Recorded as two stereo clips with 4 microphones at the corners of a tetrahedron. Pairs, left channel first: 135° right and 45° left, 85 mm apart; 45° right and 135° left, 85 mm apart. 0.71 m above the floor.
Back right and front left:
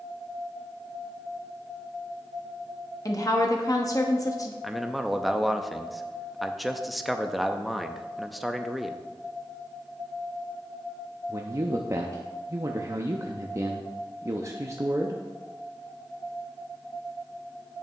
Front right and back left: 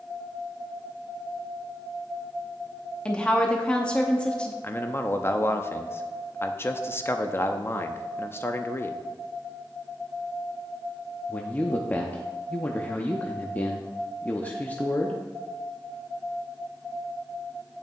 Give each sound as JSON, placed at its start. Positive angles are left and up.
{"t": 3.0, "sound": "a woman speaking", "azimuth_deg": -115, "distance_m": 0.9}
{"t": 4.6, "sound": "a man speaking", "azimuth_deg": -45, "distance_m": 0.5}
{"t": 11.3, "sound": "a man speaking", "azimuth_deg": 10, "distance_m": 0.6}